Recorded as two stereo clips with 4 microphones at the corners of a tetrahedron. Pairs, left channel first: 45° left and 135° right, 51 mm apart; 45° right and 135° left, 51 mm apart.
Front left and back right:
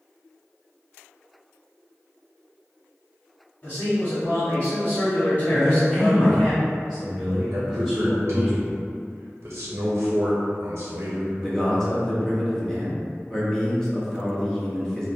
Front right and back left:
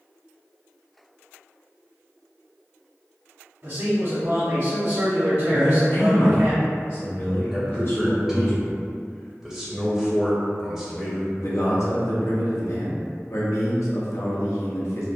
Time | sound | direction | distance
3.6 | a man speaking | 90° left | 1.7 m
5.5 | a man speaking | 50° right | 1.1 m
7.5 | a man speaking | 140° right | 0.7 m
11.4 | a man speaking | 35° right | 1.0 m